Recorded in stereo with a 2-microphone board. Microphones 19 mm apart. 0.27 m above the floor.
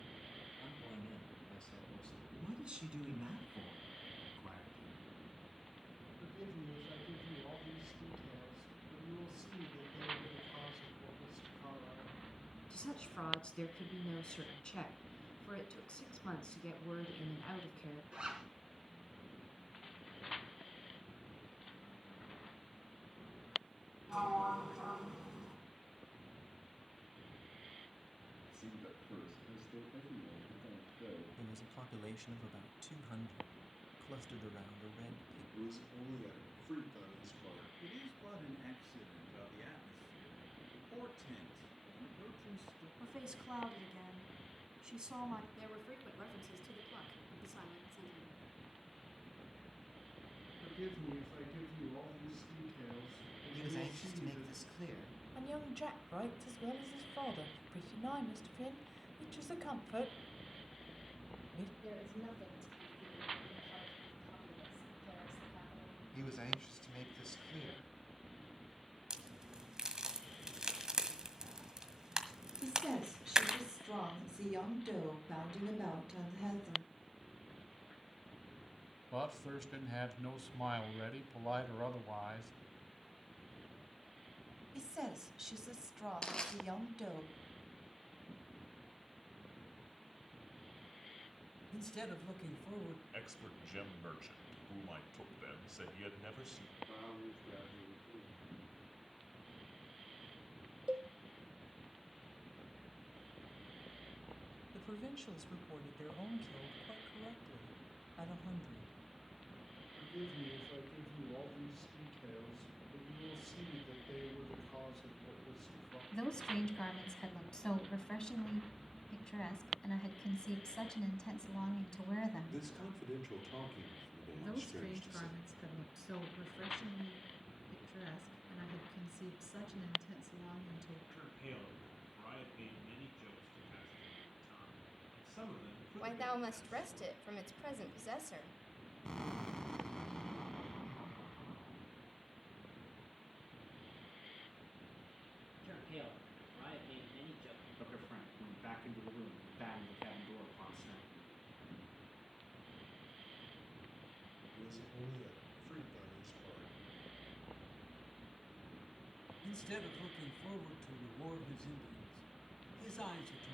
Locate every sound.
0.6 s a man speaking: 45° left (ahead or behind), 5 m
2.3 s a man speaking: 65° right (ahead or behind), 3.5 m
6.2 s a man speaking: 55° right (ahead or behind), 9.5 m
12.7 s a woman speaking: 65° left (ahead or behind), 2.5 m
18.1 s a zipper: 55° right (ahead or behind), 3.5 m
24.1 s a sliding door: 30° right (ahead or behind), 3 m
28.4 s a man speaking: 40° right (ahead or behind), 4 m
31.4 s a man speaking: 15° right (ahead or behind), 1.1 m
35.5 s a man speaking: 5° right (ahead or behind), 6 m
37.8 s a man speaking: 5° right (ahead or behind), 3.5 m
43.0 s a woman speaking: 50° right (ahead or behind), 2.0 m
45.6 s a woman speaking: 10° right (ahead or behind), 3 m
50.6 s a man speaking: 20° left (ahead or behind), 3.5 m
53.5 s a man speaking: 10° left (ahead or behind), 2 m
55.4 s a woman speaking: 10° right (ahead or behind), 1.3 m
61.8 s a woman speaking: 40° right (ahead or behind), 9 m
66.1 s a man speaking: 40° left (ahead or behind), 2.0 m
69.1 s a crack: 40° right (ahead or behind), 1.8 m
72.6 s a woman speaking: 35° right (ahead or behind), 6 m
79.1 s a man speaking: 5° right (ahead or behind), 1.5 m
84.7 s a woman speaking: 35° right (ahead or behind), 1.4 m
86.2 s crushing: 50° left (ahead or behind), 3 m
91.7 s a man speaking: 35° left (ahead or behind), 2.0 m
93.1 s a man speaking: 30° right (ahead or behind), 1.6 m
96.8 s a man speaking: 55° right (ahead or behind), 8 m
100.9 s a cowbell: 60° right (ahead or behind), 1.4 m
104.7 s a woman speaking: 15° left (ahead or behind), 0.9 m
110.0 s a man speaking: 10° left (ahead or behind), 8.5 m
116.1 s a woman speaking: 45° left (ahead or behind), 2.0 m
122.5 s a man speaking: 5° left (ahead or behind), 5 m
124.4 s a woman speaking: 25° right (ahead or behind), 3 m
131.1 s a man speaking: 10° left (ahead or behind), 3 m
136.0 s a woman speaking: 15° right (ahead or behind), 1.0 m
139.1 s an explosion: 40° left (ahead or behind), 0.8 m
145.6 s a man speaking: 70° right (ahead or behind), 4 m
147.8 s a man speaking: 30° left (ahead or behind), 3 m
154.5 s a man speaking: 5° right (ahead or behind), 7 m
159.4 s a man speaking: 50° left (ahead or behind), 1.9 m